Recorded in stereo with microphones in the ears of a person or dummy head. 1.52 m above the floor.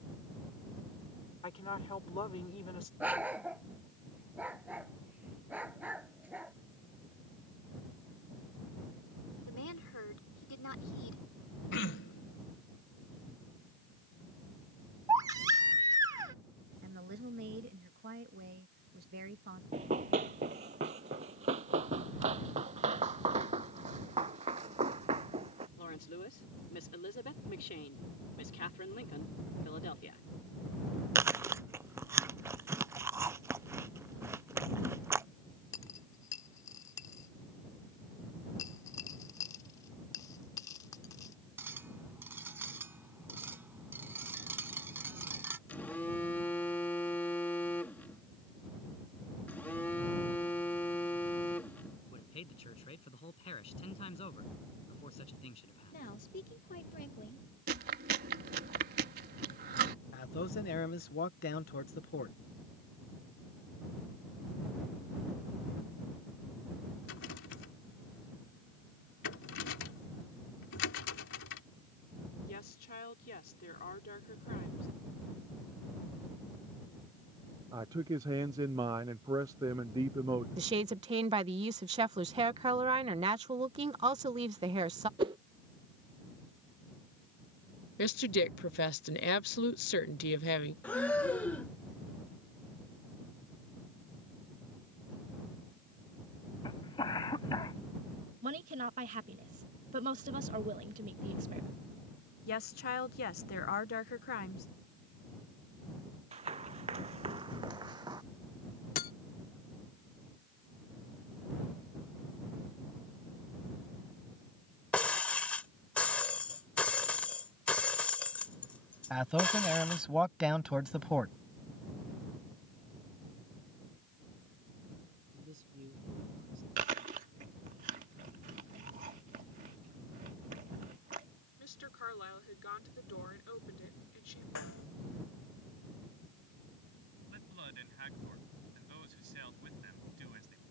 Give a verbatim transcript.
I cannot help loving even a... The man heard. He did not heed. And the little maid, in her quiet way, was very fond of him. Lawrence Lewis, Miss Elizabeth McShane, Miss Catherine Lincoln, Philadelphia. The church rate for the whole parish ten times over before such a thing should have happened. Now, speaking quite frankly... Athos and Aramis walked down towards the port. Yes, child, yes, there are darker crimes. I took his hands in mine and pressed them in deep emotion. The shades obtained by the use of Scheffler's hair colorine are natural looking, also leaves the hair soft. Mister Dick professed an absolute certainty of having... Money cannot buy happiness, but most of us are willing to make the experiment. Yes, child, yes, there are darker crimes. Athos and Aramis walked down towards the port. This view. Mister Carlyle had gone to the door and opened it, and she... Let Blood and Hagthorpe, and those who sailed with them, do as they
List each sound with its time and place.
1.4 s a woman speaking: 25° left (ahead or behind)
3.0 s a dog barking: 10° right (ahead or behind)
9.5 s a woman speaking: 85° left
11.7 s throat clearing: 65° left (ahead or behind)
15.1 s a baby crying: 20° right (ahead or behind)
16.8 s a woman speaking: 50° right (ahead or behind)
19.7 s running footsteps: 30° right (ahead or behind); by 25.7 s 35° right (ahead or behind)
25.8 s a woman speaking: 50° left (ahead or behind)
31.1 s chewing: 15° right (ahead or behind)
35.7 s a dropped coin: 20° left (ahead or behind)
41.6 s a clink: 10° right (ahead or behind)
45.7 s a phone buzzing: 10° left (ahead or behind)
52.1 s a man speaking: 35° left (ahead or behind)
55.9 s a woman speaking: 45° left (ahead or behind)
57.7 s chewing: 55° right (ahead or behind)
60.1 s a man speaking: 45° left (ahead or behind)
67.0 s a rattle: 70° left (ahead or behind)
72.5 s a woman speaking: 55° left (ahead or behind)
77.7 s a man speaking: 20° right (ahead or behind)
80.6 s a woman speaking: 25° right (ahead or behind)
85.2 s a whoosh: 25° right (ahead or behind)
88.0 s a woman speaking: 55° left (ahead or behind)
90.8 s breathing: 5° left (ahead or behind)
96.6 s a cough: 25° left (ahead or behind)
98.4 s a woman speaking: 45° right (ahead or behind)
102.5 s a woman speaking: 50° left (ahead or behind)
106.3 s running footsteps: 35° right (ahead or behind); by 108.2 s 25° right (ahead or behind)
109.0 s breaking glass: 50° left (ahead or behind)
114.9 s breaking glass: 5° left (ahead or behind)
119.1 s a man speaking: 5° right (ahead or behind)
125.3 s a man speaking: 45° right (ahead or behind)
126.8 s chewing: 35° right (ahead or behind)
131.6 s a woman speaking: 70° left (ahead or behind)
134.6 s a snare drum: 70° left (ahead or behind)
137.3 s a man speaking: 65° right (ahead or behind)